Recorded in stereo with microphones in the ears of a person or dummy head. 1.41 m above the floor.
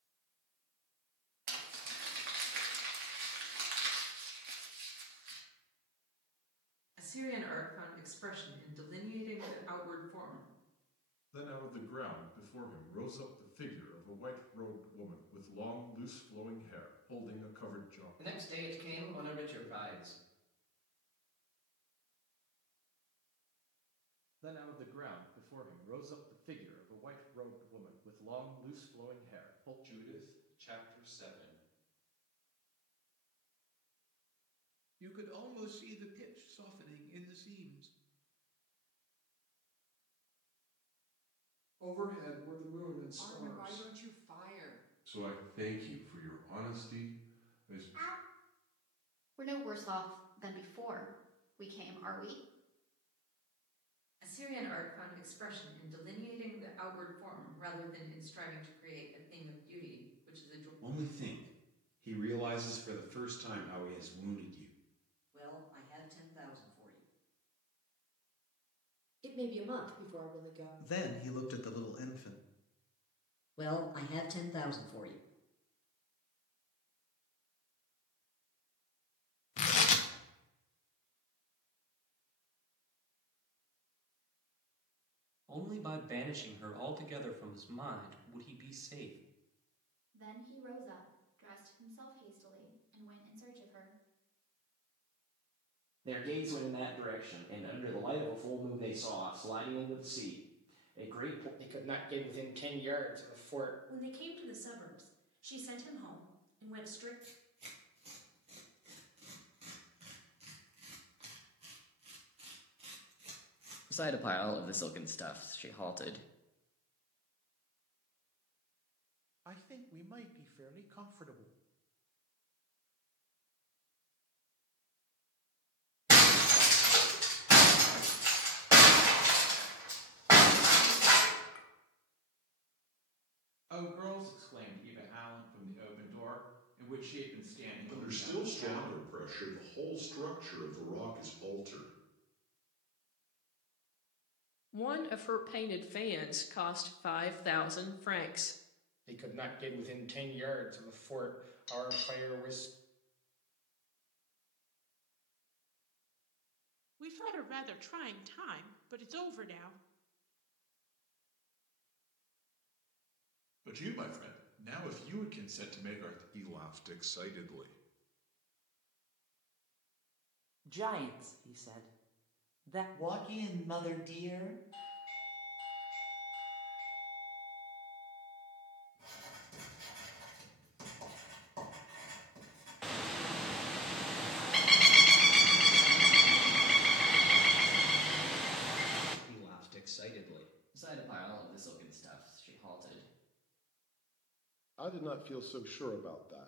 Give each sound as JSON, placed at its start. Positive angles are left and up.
{"t": 1.5, "sound": "crumpling", "side_deg": -55, "distance_m": 1.6}
{"t": 7.0, "sound": "a woman speaking", "side_deg": -80, "distance_m": 3.0}
{"t": 9.4, "sound": "a whoosh", "side_deg": -45, "distance_m": 2.5}
{"t": 11.3, "sound": "a man speaking", "side_deg": 85, "distance_m": 1.8}
{"t": 18.2, "sound": "a man speaking", "side_deg": -35, "distance_m": 2.5}
{"t": 24.4, "sound": "a man speaking", "side_deg": -75, "distance_m": 0.8}
{"t": 29.8, "sound": "a man speaking", "side_deg": -50, "distance_m": 3.5}
{"t": 35.0, "sound": "a man speaking", "side_deg": -65, "distance_m": 1.2}
{"t": 41.8, "sound": "a woman speaking", "side_deg": -60, "distance_m": 3.5}
{"t": 43.2, "sound": "a woman speaking", "side_deg": -75, "distance_m": 2.5}
{"t": 45.1, "sound": "a man speaking", "side_deg": -50, "distance_m": 1.5}
{"t": 47.9, "sound": "a child speaking", "side_deg": -30, "distance_m": 2.0}
{"t": 49.4, "sound": "a woman speaking", "side_deg": -20, "distance_m": 1.3}
{"t": 54.2, "sound": "a woman speaking", "side_deg": -55, "distance_m": 3.5}
{"t": 60.8, "sound": "a man speaking", "side_deg": -50, "distance_m": 1.2}
{"t": 65.3, "sound": "a woman speaking", "side_deg": -15, "distance_m": 3.0}
{"t": 69.2, "sound": "a woman speaking", "side_deg": -30, "distance_m": 3.0}
{"t": 70.8, "sound": "a man speaking", "side_deg": 70, "distance_m": 0.8}
{"t": 73.6, "sound": "a woman speaking", "side_deg": 20, "distance_m": 0.9}
{"t": 79.6, "sound": "tearing paper", "side_deg": 35, "distance_m": 0.6}
{"t": 85.5, "sound": "a man speaking", "side_deg": -20, "distance_m": 1.6}
{"t": 90.1, "sound": "a woman speaking", "side_deg": -75, "distance_m": 2.5}
{"t": 96.0, "sound": "a man speaking", "side_deg": -30, "distance_m": 1.0}
{"t": 101.6, "sound": "a man speaking", "side_deg": -35, "distance_m": 1.4}
{"t": 103.9, "sound": "a woman speaking", "side_deg": -85, "distance_m": 2.5}
{"t": 107.2, "sound": "tearing paper", "side_deg": -30, "distance_m": 1.2}
{"t": 113.9, "sound": "a man speaking", "side_deg": 10, "distance_m": 0.5}
{"t": 119.5, "sound": "a man speaking", "side_deg": -15, "distance_m": 0.6}
{"t": 126.1, "sound": "breaking glass", "side_deg": -20, "distance_m": 3.0}
{"t": 131.6, "sound": "a clink", "side_deg": 70, "distance_m": 1.0}
{"t": 133.7, "sound": "a woman speaking", "side_deg": -55, "distance_m": 1.2}
{"t": 137.9, "sound": "a man speaking", "side_deg": -85, "distance_m": 3.0}
{"t": 144.7, "sound": "a woman speaking", "side_deg": 50, "distance_m": 0.5}
{"t": 149.1, "sound": "a man speaking", "side_deg": -15, "distance_m": 1.4}
{"t": 151.7, "sound": "cutlery clinking", "side_deg": 60, "distance_m": 0.9}
{"t": 157.0, "sound": "a woman speaking", "side_deg": -80, "distance_m": 0.5}
{"t": 163.7, "sound": "a man speaking", "side_deg": -60, "distance_m": 1.5}
{"t": 166.3, "sound": "a man speaking", "side_deg": -20, "distance_m": 0.6}
{"t": 170.7, "sound": "a woman speaking", "side_deg": -25, "distance_m": 0.6}
{"t": 172.9, "sound": "a man speaking", "side_deg": 10, "distance_m": 1.3}
{"t": 174.7, "sound": "a doorbell", "side_deg": 25, "distance_m": 1.8}
{"t": 178.9, "sound": "writing", "side_deg": -60, "distance_m": 3.5}
{"t": 182.8, "sound": "a bird", "side_deg": 0, "distance_m": 0.5}
{"t": 189.3, "sound": "a man speaking", "side_deg": 40, "distance_m": 0.9}
{"t": 190.7, "sound": "a man speaking", "side_deg": -45, "distance_m": 1.2}
{"t": 194.8, "sound": "a man speaking", "side_deg": 10, "distance_m": 0.6}